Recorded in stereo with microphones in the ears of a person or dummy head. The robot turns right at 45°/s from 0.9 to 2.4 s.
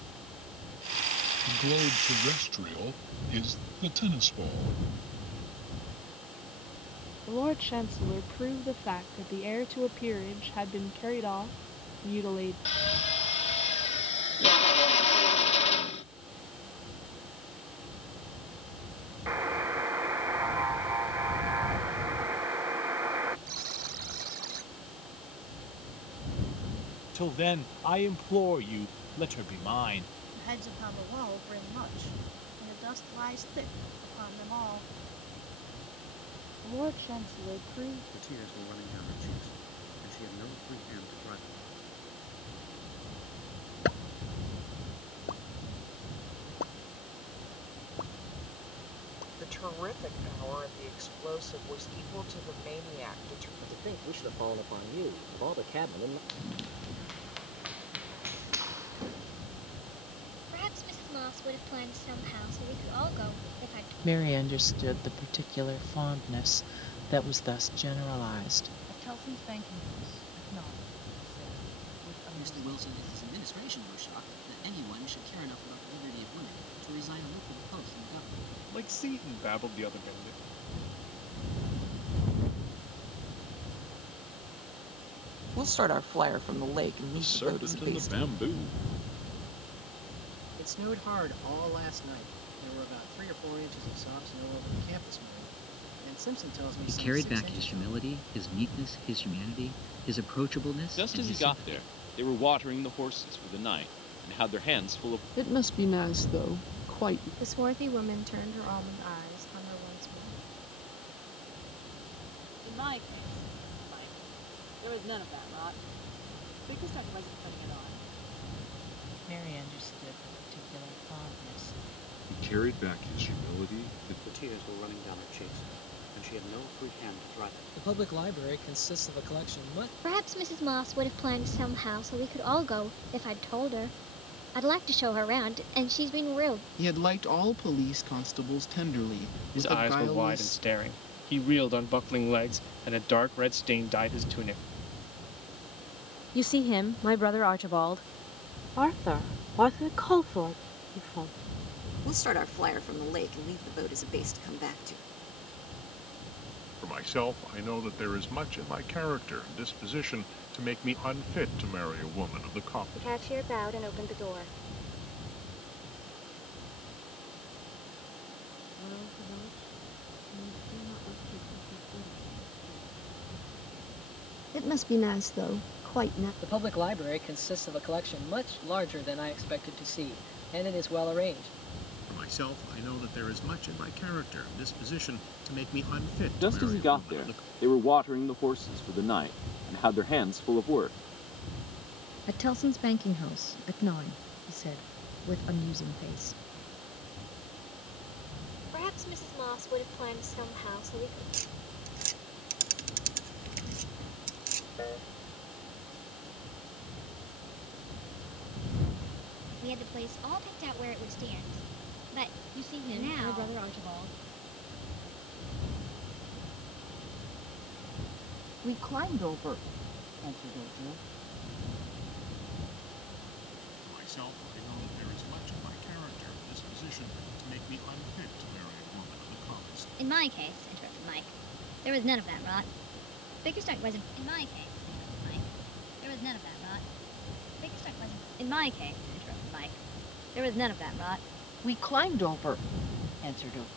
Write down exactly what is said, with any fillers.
The globe terrestrial is the tennis ball. The Lord Chancellor proved the fact that the heir to a peerage had been carried off, mutilated. Till then, I implore you, let her be mine. The heads upon the wall bring much, and the dust lies thick upon them all. The Lord Chancellor proved the tears were running down her cheeks, and she had no free hand to dry them. The terrific power of the explosive was equal to the maniac determined. To think we should have fallen upon you, of all the cabmen in. Perhaps Missus Moss would have planned somehow so we could all go if I'd told. Mary understood the particular fondness that was thus generalized. At Kelsey's banking house at nine, said, with Mister Wilson and his administration were shocked that anyone should care enough about the liberty of women to resign a lucrative post in the government. Like Seton, babbled the other bandit. We'll start our flyer from the lake and move the boat as a base. The bamboo. It snowed hard all last night. There were about three or four inches of soft snow over the camp this morning. And Simpson tells me he carried back his humility, his meekness, his humanity, his approachableness. Just as he got there, they were watering the horses for the night and had their hands full of. It must be nice, though. Quite. The swarthy woman turned her almond eyes on her once more. In my case, Mike, there was none of that rot. Bickerstaff wasn't putting it on. Mary understood the particular fondness. He carried back his humility. The tears were running down her cheeks, and she had no free hand to dry them. The public library consists of a collection much. Perhaps Missus Moss would have planned somehow so we could all go if I'd told her. I'd like to show her around, and she's been real. He had liked all police constables tenderly. His eyes guileless... were wide and staring. He reeled on buckling legs, and a dark red stain dyed his tunic. You see him, my brother Archibald. Arthur, Arthur Colthorpe, he faltered. We'll start our flyer from the lake and leave the boat as a base to come back to. For myself, I know that there is much in my character and disposition to make me unfit to marry a woman of the common. The cashier bowed and opened the door. It must be nice, though. Quite nice. The public library consists of a collection much larger than I expected to see, and it is well arranged. For myself, I know that there is much in my character and disposition to make me unfit. Just as he got there, they were watering the horses for the night and had their hands full of work. At Tellson's banking house at nine, he said, with amusing face. Perhaps Missus Moss would have planned somehow so we could. We had the place all picked out where it would stand. But you see him, now, my brother Archibald. We climbed over, answered Arthur. Myself, I know that there is much in my character and disposition to make me unfit to marry a woman of the commons. In my case, interrupted Mike, there was none of that rot. Bickerstaff wasn't. In my case, interrupted Mike, there was none of that rot. Bickerstaff wasn't. In my case, interrupted Mike, there was none of that rot. We climbed over, answered Oprah.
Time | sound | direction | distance
1.5 | a man speaking | 85° right | ?
7.3 | a woman speaking | 10° left (ahead or behind) | ?
12.7 | a drill | 35° left (ahead or behind) | ?
19.3 | a buzzer | 15° right (ahead or behind) | ?
23.5 | a buzzer | 50° right (ahead or behind) | ?
27.1 | a man speaking | 35° left (ahead or behind) | ?
30.4 | a woman speaking | 55° right (ahead or behind) | ?
36.6 | a woman speaking | 15° right (ahead or behind) | ?
38.1 | a man speaking | 60° left (ahead or behind) | ?
43.9 | a pop | 60° left (ahead or behind) | ?
49.4 | a woman speaking | centre (ahead or behind) | ?
53.6 | a man speaking | 55° right (ahead or behind) | ?
56.3 | running footsteps | 5° left (ahead or behind) | ?
60.5 | a woman speaking | 50° right (ahead or behind) | ?
64.0 | a woman speaking | 20° left (ahead or behind) | ?
68.9 | a woman speaking | centre (ahead or behind) | ?
72.4 | a man speaking | 80° right | ?
78.7 | a man speaking | 40° left (ahead or behind) | ?
85.6 | a woman speaking | 30° right (ahead or behind) | ?
87.1 | a man speaking | 5° left (ahead or behind) | ?
90.6 | a man speaking | 80° right | ?
96.9 | a man speaking | 5° left (ahead or behind) | ?
101.0 | a man speaking | 40° left (ahead or behind) | ?
105.4 | a woman speaking | 25° left (ahead or behind) | ?
107.4 | a woman speaking | 60° right (ahead or behind) | ?
112.7 | a woman speaking | 30° right (ahead or behind) | ?
119.3 | a woman speaking | 10° left (ahead or behind) | ?
122.3 | a man speaking | 70° left (ahead or behind) | ?
124.2 | a man speaking | 40° left (ahead or behind) | ?
127.8 | a man speaking | 75° left (ahead or behind) | ?
130.0 | a woman speaking | 20° right (ahead or behind) | ?
136.8 | a man speaking | 70° left (ahead or behind) | ?
139.6 | a man speaking | 35° left (ahead or behind) | ?
146.3 | a woman speaking | 25° left (ahead or behind) | ?
148.8 | a woman speaking | centre (ahead or behind) | ?
152.1 | a woman speaking | 50° left (ahead or behind) | ?
156.8 | a man speaking | 5° right (ahead or behind) | ?
162.9 | a woman speaking | 5° right (ahead or behind) | ?
168.8 | a woman speaking | 30° left (ahead or behind) | ?
174.5 | a woman speaking | 15° left (ahead or behind) | ?
176.4 | a man speaking | 5° left (ahead or behind) | ?
182.1 | a man speaking | 75° left (ahead or behind) | ?
186.4 | a man speaking | 25° left (ahead or behind) | ?
192.3 | a woman speaking | 65° left (ahead or behind) | ?
198.7 | a woman speaking | 35° left (ahead or behind) | ?
201.3 | tapping | 45° right (ahead or behind) | ?
204.8 | a piano | 15° left (ahead or behind) | ?
209.6 | a woman speaking | 40° right (ahead or behind) | ?
212.6 | a woman speaking | 30° right (ahead or behind) | ?
218.6 | a woman speaking | 15° right (ahead or behind) | ?
223.8 | a man speaking | 90° left | ?
230.0 | a woman speaking | 50° right (ahead or behind) | ?
234.2 | a woman speaking | 55° left (ahead or behind) | ?
238.4 | a woman speaking | 5° right (ahead or behind) | ?
241.6 | a woman speaking | 15° left (ahead or behind) | ?